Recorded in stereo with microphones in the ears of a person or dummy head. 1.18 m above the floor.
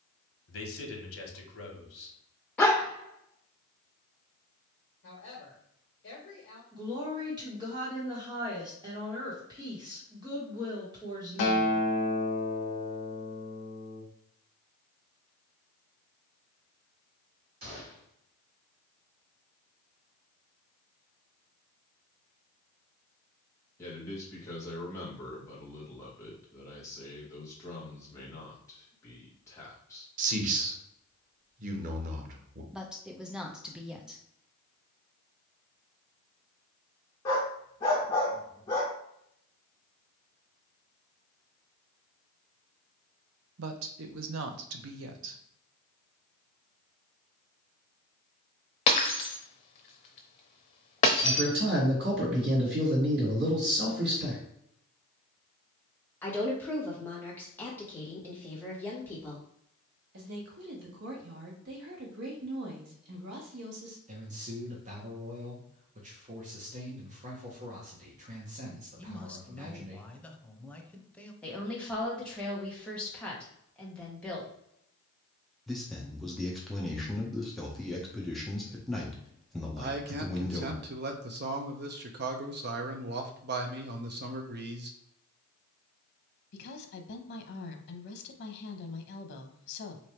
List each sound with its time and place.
0.5 s a man speaking: 75° left (ahead or behind), 1.3 m
2.6 s a dog barking: 5° left (ahead or behind), 0.6 m
5.0 s a woman speaking: 70° left (ahead or behind), 1.4 m
6.7 s a woman speaking: 20° right (ahead or behind), 1.4 m
11.4 s a guitar: 65° left (ahead or behind), 1.0 m
17.6 s a gunshot: 55° right (ahead or behind), 1.6 m
23.8 s a man speaking: 20° left (ahead or behind), 1.2 m
30.2 s a man speaking: 45° right (ahead or behind), 0.9 m
32.7 s a woman speaking: centre (ahead or behind), 0.5 m
37.2 s a dog barking: 15° left (ahead or behind), 0.6 m
43.6 s a woman speaking: 75° right (ahead or behind), 0.6 m
48.9 s breaking glass: 35° left (ahead or behind), 0.7 m
51.2 s a man speaking: 60° right (ahead or behind), 2 m
56.2 s a woman speaking: 10° left (ahead or behind), 1.3 m
60.1 s a woman speaking: 65° right (ahead or behind), 1.1 m
64.1 s a man speaking: 40° right (ahead or behind), 1.0 m
69.0 s a man speaking: 5° left (ahead or behind), 0.7 m
71.4 s a woman speaking: 5° left (ahead or behind), 1.1 m
75.7 s a man speaking: centre (ahead or behind), 0.6 m
79.8 s a man speaking: 55° right (ahead or behind), 0.6 m
86.5 s a woman speaking: 60° left (ahead or behind), 0.7 m